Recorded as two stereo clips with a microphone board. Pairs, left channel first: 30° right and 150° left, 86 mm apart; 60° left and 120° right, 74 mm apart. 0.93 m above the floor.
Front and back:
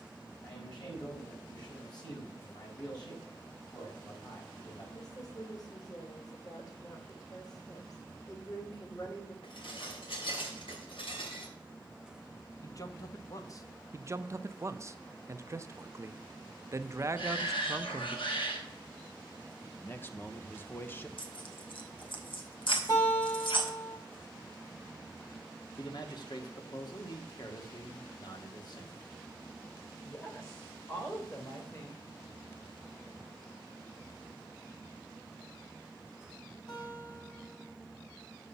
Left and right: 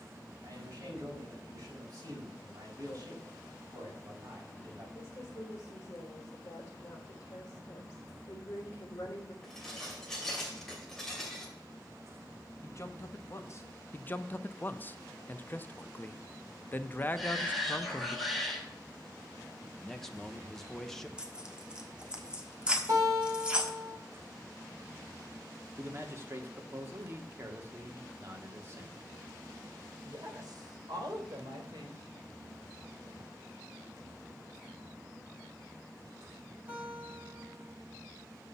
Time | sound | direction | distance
0.4 | a man speaking | 70° right | 5.5 m
5.0 | a woman speaking | 15° left | 3.5 m
9.4 | dishes clattering | 25° right | 2.5 m
12.6 | a man speaking | 15° left | 1.0 m
13.9 | a man speaking | 110° left | 0.6 m
17.2 | a shout | 30° right | 3 m
19.8 | a man speaking | 15° right | 0.8 m
21.2 | tearing paper | 45° right | 1.3 m
22.9 | a guitar | 70° right | 5.5 m
25.8 | a man speaking | 65° right | 1.6 m
30.1 | a woman speaking | 85° right | 3 m
36.7 | a guitar | 60° right | 4.5 m